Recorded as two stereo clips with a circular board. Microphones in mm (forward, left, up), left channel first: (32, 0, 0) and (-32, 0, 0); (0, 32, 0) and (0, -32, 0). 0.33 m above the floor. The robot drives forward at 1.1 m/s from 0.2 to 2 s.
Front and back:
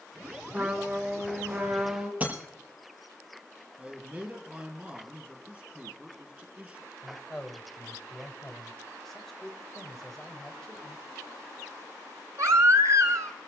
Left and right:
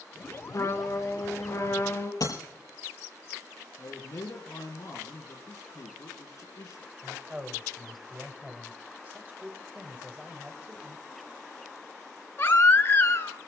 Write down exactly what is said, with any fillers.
made up my mind that this paper is to issue. Encourage me, dear Helen. Such good things as I have to eat.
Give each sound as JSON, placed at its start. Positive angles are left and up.
{"t": 0.5, "sound": "a trumpet", "azimuth_deg": 120, "distance_m": 3.5}
{"t": 2.2, "sound": "breaking glass", "azimuth_deg": 120, "distance_m": 7.0}
{"t": 3.8, "sound": "a man speaking", "azimuth_deg": 115, "distance_m": 3.5}
{"t": 7.0, "sound": "a man speaking", "azimuth_deg": -80, "distance_m": 1.1}
{"t": 12.4, "sound": "a baby crying", "azimuth_deg": 145, "distance_m": 1.5}